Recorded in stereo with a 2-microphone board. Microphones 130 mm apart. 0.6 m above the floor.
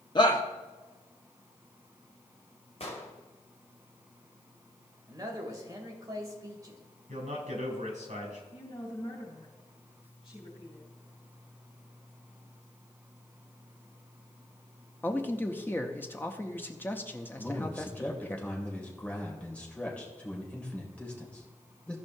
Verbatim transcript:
Ah! Another was Henry Clay Speeches. He'll not get over it, Sarge. You know the murderer, she repeated. All we can do here is to offer you suggestions as to how best to prepare. Time that is grabbed and stretched to an infinite distance.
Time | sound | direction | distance
0.1 | a shout | 35° left (ahead or behind) | 0.7 m
2.8 | an explosion | 50° left (ahead or behind) | 1.8 m
5.1 | a man speaking | 25° right (ahead or behind) | 2.5 m
7.1 | a man speaking | 70° right (ahead or behind) | 5 m
8.5 | a woman speaking | 45° left (ahead or behind) | 3 m
15.0 | a man speaking | 15° left (ahead or behind) | 0.7 m
17.4 | a man speaking | 10° left (ahead or behind) | 2.5 m